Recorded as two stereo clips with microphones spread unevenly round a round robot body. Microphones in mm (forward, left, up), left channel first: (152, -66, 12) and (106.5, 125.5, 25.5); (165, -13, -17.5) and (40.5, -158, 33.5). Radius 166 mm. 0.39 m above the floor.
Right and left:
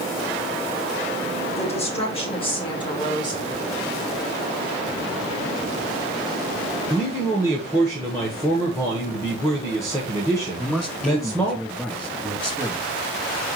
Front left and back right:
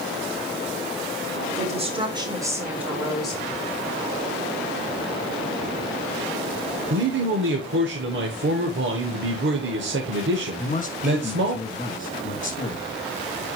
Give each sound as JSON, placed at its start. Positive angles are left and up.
{"t": 1.6, "sound": "a woman speaking", "azimuth_deg": -80, "distance_m": 1.6}
{"t": 6.9, "sound": "a man speaking", "azimuth_deg": -145, "distance_m": 1.2}
{"t": 10.6, "sound": "a man speaking", "azimuth_deg": 10, "distance_m": 3.0}